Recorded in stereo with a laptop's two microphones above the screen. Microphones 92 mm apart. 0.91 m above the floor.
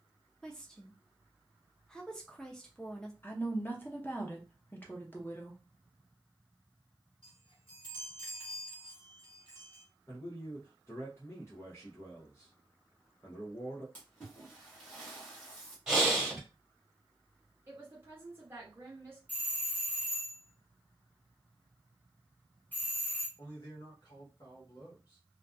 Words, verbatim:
Question. How was Christ born of... I know nothing about it, retorted the widow. And will you direct me to where she dwells? And the reward of... It was the presence of that grim mis... Only they are not called foul blows.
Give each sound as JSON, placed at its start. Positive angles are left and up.
{"t": 0.4, "sound": "a woman speaking", "side_deg": 5, "distance_m": 0.6}
{"t": 3.2, "sound": "a woman speaking", "side_deg": 20, "distance_m": 0.9}
{"t": 7.2, "sound": "a chime", "side_deg": 65, "distance_m": 1.6}
{"t": 10.1, "sound": "a man speaking", "side_deg": 30, "distance_m": 0.7}
{"t": 13.9, "sound": "a splash", "side_deg": 15, "distance_m": 1.4}
{"t": 15.9, "sound": "breathing", "side_deg": -5, "distance_m": 1.1}
{"t": 17.7, "sound": "a woman speaking", "side_deg": -25, "distance_m": 0.7}
{"t": 19.3, "sound": "a doorbell", "side_deg": 20, "distance_m": 0.6}
{"t": 23.4, "sound": "a man speaking", "side_deg": 45, "distance_m": 1.1}